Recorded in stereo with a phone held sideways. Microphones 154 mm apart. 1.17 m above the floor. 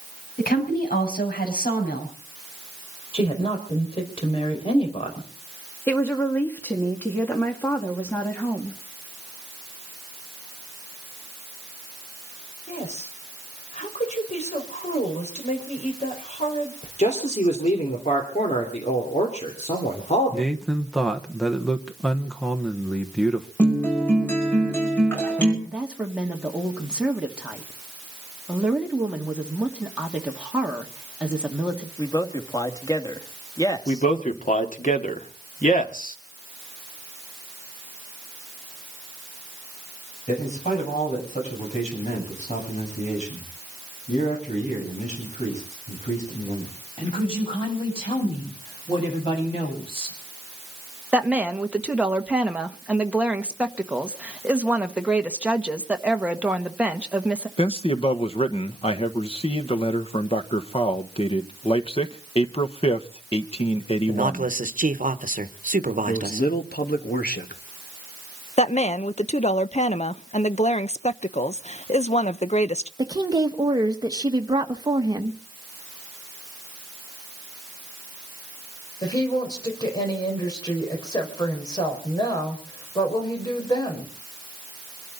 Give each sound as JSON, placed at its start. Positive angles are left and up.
{"t": 0.4, "sound": "a woman speaking", "side_deg": 75, "distance_m": 6.5}
{"t": 3.1, "sound": "a woman speaking", "side_deg": 40, "distance_m": 5.0}
{"t": 5.9, "sound": "a woman speaking", "side_deg": 15, "distance_m": 2.5}
{"t": 12.7, "sound": "a woman speaking", "side_deg": 50, "distance_m": 5.0}
{"t": 17.0, "sound": "a man speaking", "side_deg": 50, "distance_m": 3.0}
{"t": 20.3, "sound": "a man speaking", "side_deg": 5, "distance_m": 1.2}
{"t": 23.6, "sound": "a guitar", "side_deg": 10, "distance_m": 6.0}
{"t": 25.6, "sound": "a woman speaking", "side_deg": -5, "distance_m": 2.0}
{"t": 32.0, "sound": "a man speaking", "side_deg": 25, "distance_m": 2.0}
{"t": 33.9, "sound": "a man speaking", "side_deg": 60, "distance_m": 2.0}
{"t": 40.3, "sound": "a man speaking", "side_deg": 50, "distance_m": 9.5}
{"t": 47.0, "sound": "a woman speaking", "side_deg": 35, "distance_m": 9.5}
{"t": 51.1, "sound": "a woman speaking", "side_deg": -10, "distance_m": 1.4}
{"t": 57.6, "sound": "a man speaking", "side_deg": 40, "distance_m": 1.3}
{"t": 64.1, "sound": "a man speaking", "side_deg": -60, "distance_m": 1.2}
{"t": 66.1, "sound": "a man speaking", "side_deg": 80, "distance_m": 1.9}
{"t": 68.6, "sound": "a woman speaking", "side_deg": 45, "distance_m": 0.7}
{"t": 73.0, "sound": "a woman speaking", "side_deg": -25, "distance_m": 1.7}
{"t": 79.0, "sound": "a woman speaking", "side_deg": 25, "distance_m": 4.5}